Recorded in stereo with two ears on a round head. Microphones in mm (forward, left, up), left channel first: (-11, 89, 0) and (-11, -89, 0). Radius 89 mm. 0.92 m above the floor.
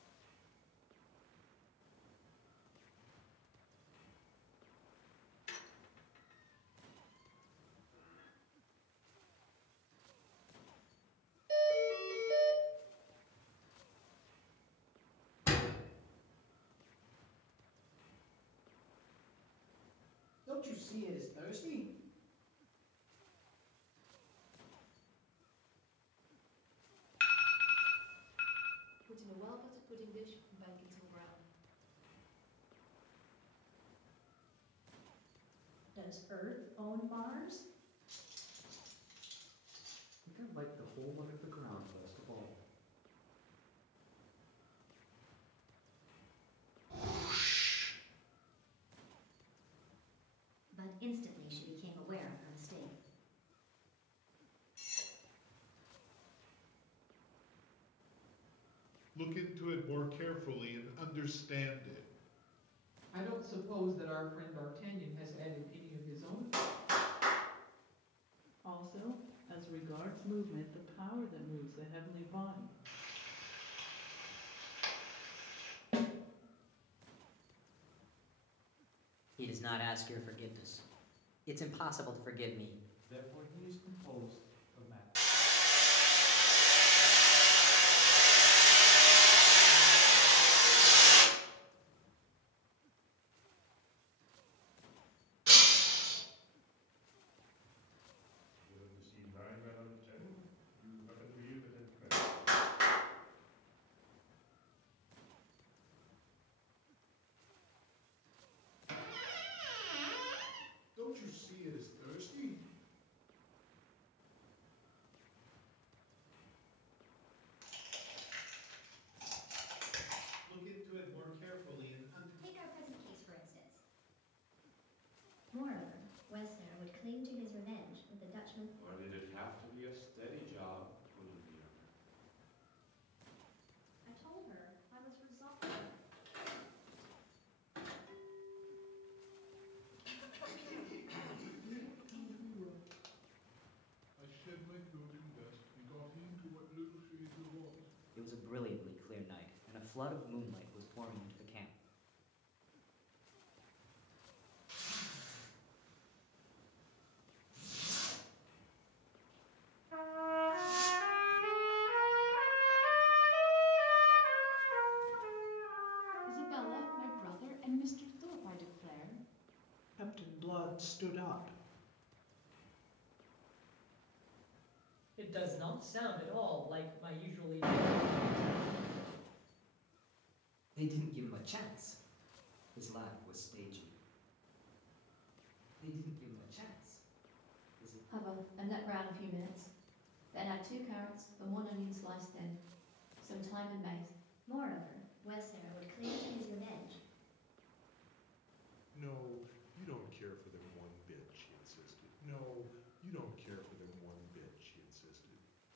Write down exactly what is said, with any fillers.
Don't you see it is thirsty? Put in a well-buttered pudding dish and bake until brown. Does Earth own Mars? I think I like the whole under the ground best of all. But instantly she became aware of her mistake. Look into it more carefully and understand it. I don't suppose that our friend D'Artagnan has added any of his own. Also, as regards movement, the power that moves the heavenly body. He does not ask your forgiveness. It's impossible to forgive me. Therefore he is composed of matter. You have received nine out of ten. You happen to be the tenth man. Don't you see it is thirsty? Look into it more carefully and under- Take our present case, for instance. Moreover, Wessner would cling to his revenge with the Dutchman. Or did it have to be a steady job pulling the younger? I told her I was resolved. I said my closing best and got into what little shade there was. It was a brilliantly clear night, and a flood of moonlight was pouring into the camp. Isabella, my brother, and Mister Thorpe, I declare. Captain Blood stood up. It does not sound at all like my usually... They didn't give him a chance. His laugh was stagey. They didn't give him a chance. His... Cover and let brown a few minutes. Then add two carrots and one onion sliced thin. Some thyme and mace. Moreover, Wessner would cling to his revenge. No, you don't care for them one bit, she insisted. No, you don't care for them one bit, she insisted.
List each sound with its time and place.
5.5 s a squeak: 35° left (ahead or behind), 0.5 m
11.5 s a doorbell: 45° right (ahead or behind), 2 m
15.5 s a door slam: 10° left (ahead or behind), 1.1 m
20.5 s a man speaking: 40° right (ahead or behind), 2 m
27.2 s an alarm: 5° left (ahead or behind), 1.1 m
29.1 s a woman speaking: 35° right (ahead or behind), 1.0 m
36.0 s a woman speaking: 30° right (ahead or behind), 1.9 m
38.1 s keys jangling: 65° right (ahead or behind), 1.6 m
40.3 s a man speaking: 65° right (ahead or behind), 0.7 m
46.9 s a whoosh: 55° right (ahead or behind), 0.6 m
50.7 s a woman speaking: 50° right (ahead or behind), 1.1 m
54.8 s cutlery clinking: 15° left (ahead or behind), 1.3 m
59.1 s a man speaking: 40° left (ahead or behind), 0.7 m
63.1 s a woman speaking: 75° right (ahead or behind), 1.9 m
66.5 s a clap: 45° right (ahead or behind), 1.4 m
68.6 s a woman speaking: 25° right (ahead or behind), 1.3 m
72.8 s frying: 70° right (ahead or behind), 1.7 m
75.9 s a snare drum: 35° right (ahead or behind), 0.8 m
79.4 s a man speaking: 15° left (ahead or behind), 0.6 m
83.0 s a man speaking: 5° right (ahead or behind), 1.9 m
85.2 s hammering: 55° right (ahead or behind), 1.7 m
95.5 s breaking glass: 55° right (ahead or behind), 1.6 m
98.6 s a man speaking: centre (ahead or behind), 1.5 m
102.1 s a clap: 55° right (ahead or behind), 1.8 m
108.9 s a squeak: 85° right, 0.5 m
111.0 s a man speaking: 70° right (ahead or behind), 2 m
117.6 s crushing: 70° right (ahead or behind), 1.4 m
120.5 s a man speaking: 80° right, 2.5 m
122.4 s a woman speaking: 55° right (ahead or behind), 1.1 m
125.5 s a woman speaking: 10° right (ahead or behind), 1.8 m
128.8 s a man speaking: 65° right (ahead or behind), 1.9 m
134.1 s a woman speaking: 40° right (ahead or behind), 1.2 m
135.6 s a clunk: 70° right (ahead or behind), 1.2 m
138.1 s a clink: 15° right (ahead or behind), 0.9 m
139.9 s throat clearing: 30° left (ahead or behind), 0.7 m
141.4 s a woman speaking: 45° left (ahead or behind), 1.0 m
142.9 s a crack: 15° right (ahead or behind), 0.8 m
144.2 s a man speaking: 10° right (ahead or behind), 1.5 m
148.2 s a man speaking: 10° left (ahead or behind), 0.6 m
154.7 s a zipper: 60° right (ahead or behind), 1.5 m
159.9 s a trumpet: 35° right (ahead or behind), 1.1 m
166.3 s a woman speaking: 30° left (ahead or behind), 1.0 m
170.0 s a woman speaking: 35° left (ahead or behind), 0.6 m
175.2 s a woman speaking: 70° right (ahead or behind), 2.0 m
177.6 s an explosion: 10° right (ahead or behind), 0.7 m
180.8 s a man speaking: 30° right (ahead or behind), 1.0 m
185.8 s a man speaking: 30° right (ahead or behind), 1.7 m
188.1 s a woman speaking: 45° right (ahead or behind), 2 m
194.5 s a woman speaking: 30° left (ahead or behind), 1.2 m
196.0 s typing on a keyboard: 40° right (ahead or behind), 2 m
198.9 s a man speaking: 40° left (ahead or behind), 0.6 m
202.2 s a man speaking: 35° left (ahead or behind), 0.7 m